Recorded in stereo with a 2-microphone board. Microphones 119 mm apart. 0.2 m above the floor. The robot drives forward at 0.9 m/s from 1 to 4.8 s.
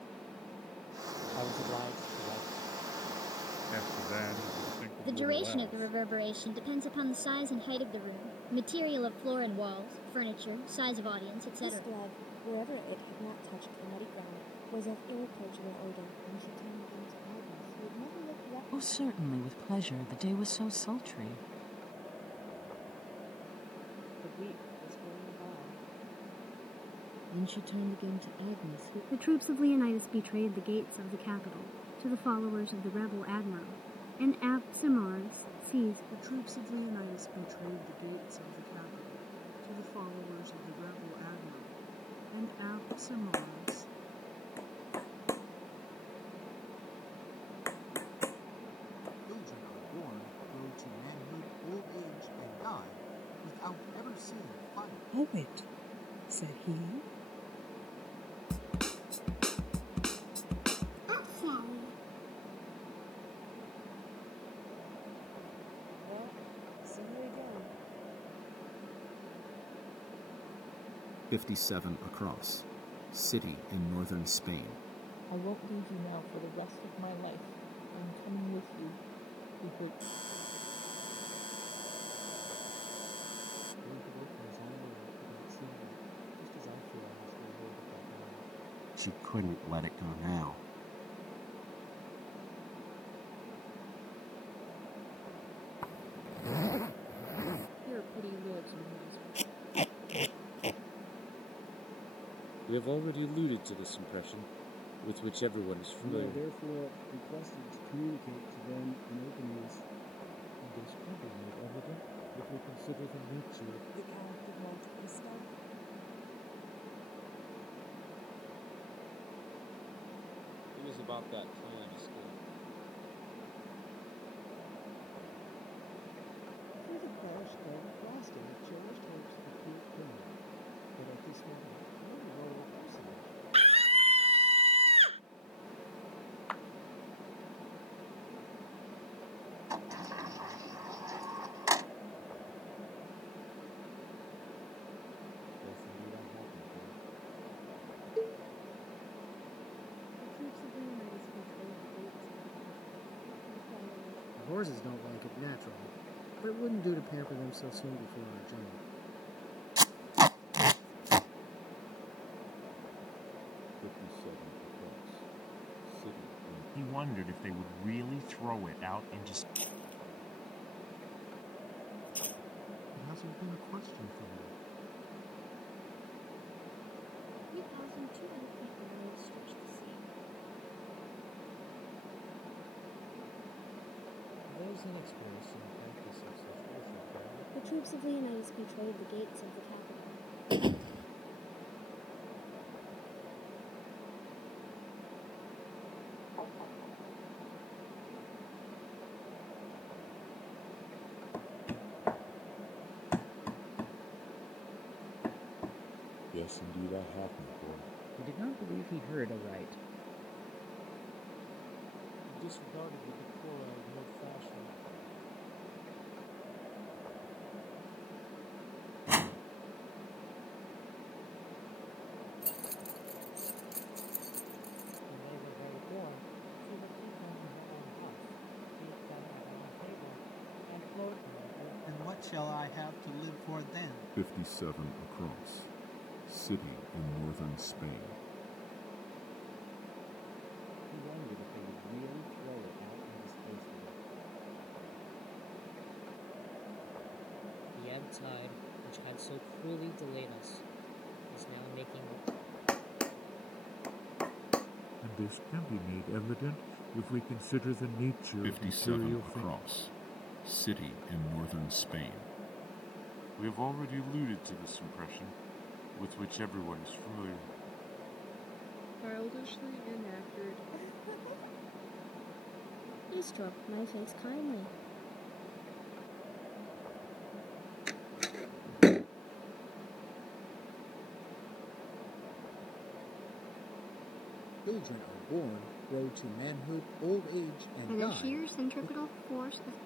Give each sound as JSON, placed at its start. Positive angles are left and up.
{"t": 1.4, "sound": "a man speaking", "side_deg": 30}
{"t": 3.7, "sound": "a man speaking", "side_deg": 25}
{"t": 5.0, "sound": "a woman speaking", "side_deg": -45}
{"t": 11.6, "sound": "a woman speaking", "side_deg": 40}
{"t": 16.2, "sound": "a woman speaking", "side_deg": 35}
{"t": 18.7, "sound": "a woman speaking", "side_deg": 10}
{"t": 24.2, "sound": "a woman speaking", "side_deg": -10}
{"t": 27.3, "sound": "a woman speaking", "side_deg": -60}
{"t": 29.1, "sound": "a woman speaking", "side_deg": -15}
{"t": 36.1, "sound": "a woman speaking", "side_deg": -35}
{"t": 42.9, "sound": "hammering", "side_deg": 25}
{"t": 49.3, "sound": "a man speaking", "side_deg": 35}
{"t": 55.1, "sound": "a woman speaking", "side_deg": -65}
{"t": 58.5, "sound": "a snare drum", "side_deg": 5}
{"t": 61.1, "sound": "a child speaking", "side_deg": -35}
{"t": 66.0, "sound": "a woman speaking", "side_deg": -65}
{"t": 71.3, "sound": "a man speaking", "side_deg": -30}
{"t": 75.3, "sound": "a woman speaking", "side_deg": 75}
{"t": 80.0, "sound": "a buzzer", "side_deg": 50}
{"t": 83.8, "sound": "a man speaking", "side_deg": -65}
{"t": 89.0, "sound": "a man speaking", "side_deg": -35}
{"t": 95.8, "sound": "a zipper", "side_deg": 25}
{"t": 97.9, "sound": "a woman speaking", "side_deg": -15}
{"t": 99.3, "sound": "tape being pulled", "side_deg": 70}
{"t": 102.7, "sound": "a man speaking", "side_deg": 55}
{"t": 106.0, "sound": "a man speaking", "side_deg": 25}
{"t": 110.6, "sound": "a man speaking", "side_deg": 35}
{"t": 113.9, "sound": "a woman speaking", "side_deg": 50}
{"t": 120.8, "sound": "a man speaking", "side_deg": -40}
{"t": 126.8, "sound": "a man speaking", "side_deg": 80}
{"t": 133.5, "sound": "a scream", "side_deg": -60}
{"t": 136.5, "sound": "a clap", "side_deg": 5}
{"t": 139.7, "sound": "a sliding door", "side_deg": -30}
{"t": 145.6, "sound": "a man speaking", "side_deg": -50}
{"t": 148.2, "sound": "a cowbell", "side_deg": -5}
{"t": 150.2, "sound": "a woman speaking", "side_deg": -5}
{"t": 154.4, "sound": "a man speaking", "side_deg": 30}
{"t": 159.8, "sound": "tape being pulled", "side_deg": -35}
{"t": 163.8, "sound": "a man speaking", "side_deg": -65}
{"t": 166.8, "sound": "a man speaking", "side_deg": -5}
{"t": 169.6, "sound": "crumpling", "side_deg": 10}
{"t": 172.9, "sound": "a man speaking", "side_deg": -40}
{"t": 177.5, "sound": "a woman speaking", "side_deg": -55}
{"t": 184.5, "sound": "a man speaking", "side_deg": 45}
{"t": 187.6, "sound": "a woman speaking", "side_deg": 75}
{"t": 190.5, "sound": "a thud", "side_deg": -45}
{"t": 196.4, "sound": "tapping", "side_deg": 45}
{"t": 201.3, "sound": "knocking", "side_deg": 15}
{"t": 206.3, "sound": "a man speaking", "side_deg": 70}
{"t": 208.2, "sound": "a man speaking", "side_deg": -15}
{"t": 212.3, "sound": "a man speaking", "side_deg": 55}
{"t": 219.1, "sound": "a whoosh", "side_deg": -20}
{"t": 222.4, "sound": "keys jangling", "side_deg": -5}
{"t": 225.1, "sound": "a man speaking", "side_deg": 80}
{"t": 231.9, "sound": "a man speaking", "side_deg": 30}
{"t": 234.2, "sound": "a man speaking", "side_deg": 25}
{"t": 240.9, "sound": "a man speaking", "side_deg": -70}
{"t": 247.8, "sound": "a man speaking", "side_deg": 60}
{"t": 252.3, "sound": "hammering", "side_deg": 10}
{"t": 255.0, "sound": "a man speaking", "side_deg": 20}
{"t": 258.4, "sound": "a man speaking", "side_deg": 10}
{"t": 263.4, "sound": "a man speaking", "side_deg": 15}
{"t": 269.0, "sound": "a woman speaking", "side_deg": 5}
{"t": 270.7, "sound": "a giggle", "side_deg": 70}
{"t": 273.1, "sound": "a woman speaking", "side_deg": 35}
{"t": 277.9, "sound": "a door slam", "side_deg": -5}
{"t": 284.7, "sound": "a man speaking", "side_deg": 45}
{"t": 287.9, "sound": "a woman speaking", "side_deg": 10}